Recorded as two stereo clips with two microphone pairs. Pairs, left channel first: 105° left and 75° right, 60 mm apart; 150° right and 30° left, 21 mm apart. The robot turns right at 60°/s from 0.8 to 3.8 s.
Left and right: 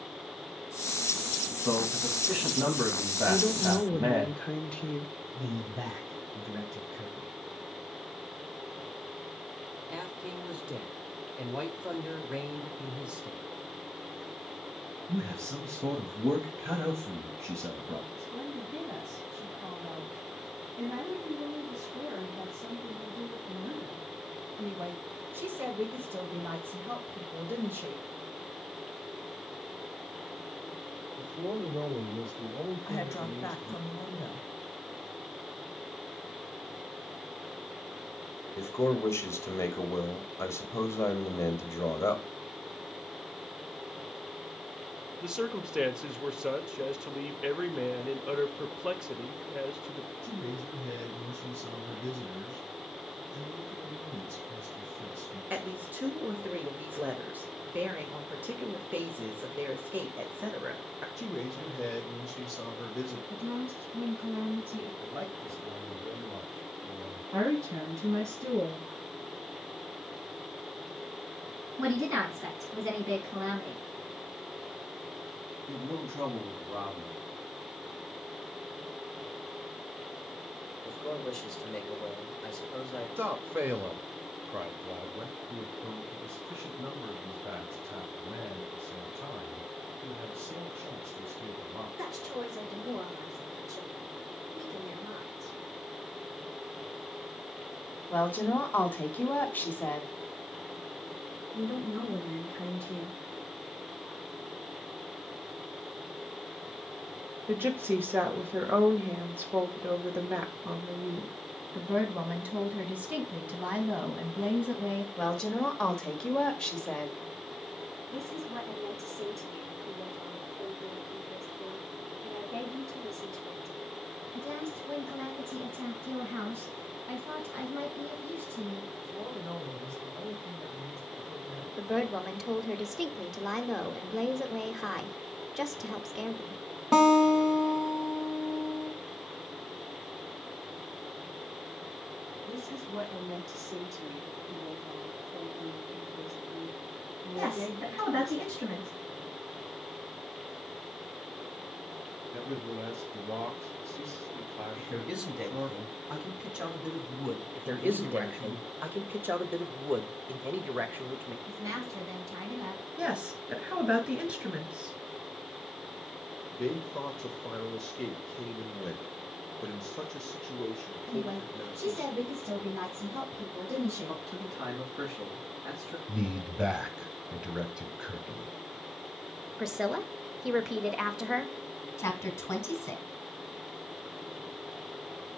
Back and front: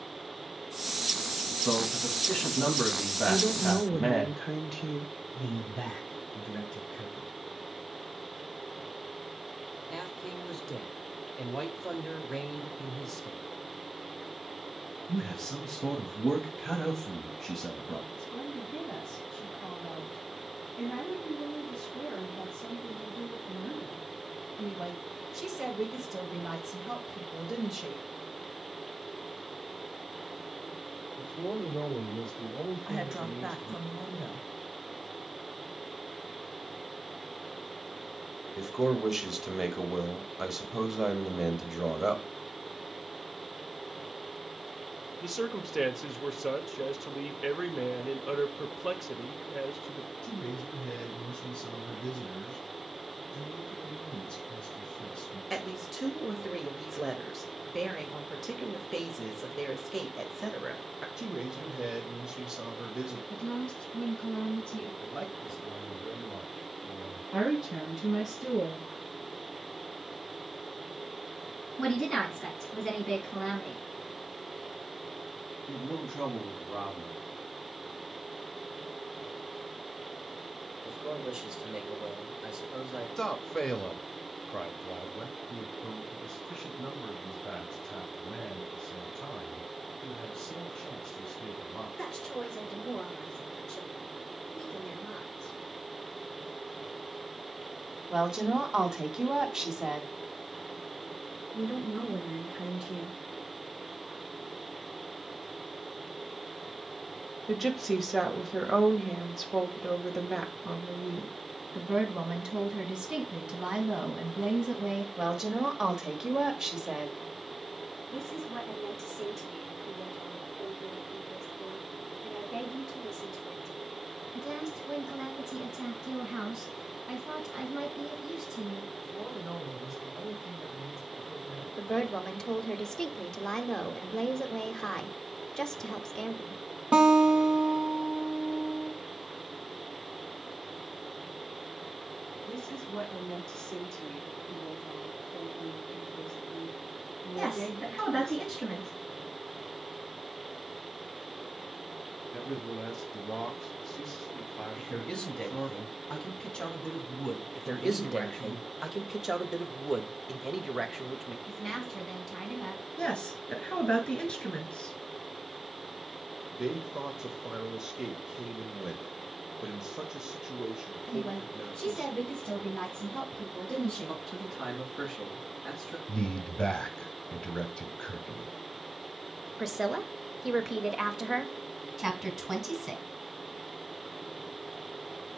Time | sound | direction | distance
1.6 | a man speaking | 170° left | 2.5 m
3.2 | a woman speaking | 85° left | 1.0 m
5.3 | a man speaking | 95° right | 3.5 m
9.9 | a man speaking | 100° right | 1.2 m
15.1 | a man speaking | 70° right | 1.7 m
18.1 | a woman speaking | 90° right | 4 m
24.6 | a woman speaking | 40° right | 1.7 m
31.2 | a man speaking | 90° right | 6.5 m
32.9 | a woman speaking | 75° left | 1.6 m
38.6 | a man speaking | 95° left | 1.3 m
45.2 | a man speaking | 25° right | 0.8 m
50.2 | a man speaking | 110° right | 4.5 m
55.5 | a woman speaking | 65° right | 1.2 m
61.2 | a man speaking | 20° left | 1.2 m
63.3 | a woman speaking | 125° right | 3 m
65.0 | a man speaking | 60° right | 4 m
67.3 | a woman speaking | 55° right | 3 m
71.8 | a woman speaking | 75° right | 4.5 m
75.7 | a man speaking | 65° right | 2.5 m
80.8 | a man speaking | 25° left | 1.9 m
83.2 | a man speaking | 95° right | 1.0 m
85.8 | a man speaking | 105° right | 2.5 m
92.0 | a woman speaking | 80° right | 5.5 m
98.1 | a woman speaking | 65° left | 1.5 m
101.5 | a woman speaking | 35° right | 3 m
107.5 | a woman speaking | 60° right | 1.5 m
111.7 | a woman speaking | 15° right | 2 m
115.2 | a woman speaking | 35° left | 1.4 m
118.1 | a woman speaking | 65° right | 4 m
124.3 | a woman speaking | 30° right | 3.5 m
129.0 | a man speaking | 50° right | 3.5 m
131.8 | a woman speaking | 155° right | 0.9 m
136.9 | a guitar | 10° left | 1.4 m
142.4 | a woman speaking | 95° right | 3 m
147.3 | a woman speaking | 65° right | 4 m
152.3 | a man speaking | 75° right | 2 m
154.8 | a man speaking | 135° right | 2.0 m
157.6 | a man speaking | 45° right | 1.1 m
161.5 | a woman speaking | 65° right | 3 m
163.0 | a woman speaking | 135° right | 2 m
166.5 | a man speaking | 35° left | 1.1 m
171.1 | a woman speaking | 110° right | 5.5 m
174.1 | a man speaking | 70° right | 3.5 m
176.1 | a man speaking | 145° right | 1.3 m
179.6 | a woman speaking | 10° right | 0.8 m
182.0 | a woman speaking | 85° left | 2 m